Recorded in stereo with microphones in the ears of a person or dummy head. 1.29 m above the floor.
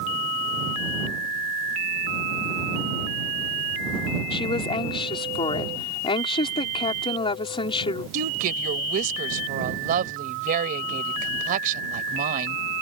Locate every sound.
4.3 s a woman speaking: 25° left (ahead or behind)
8.1 s a woman speaking: 45° right (ahead or behind)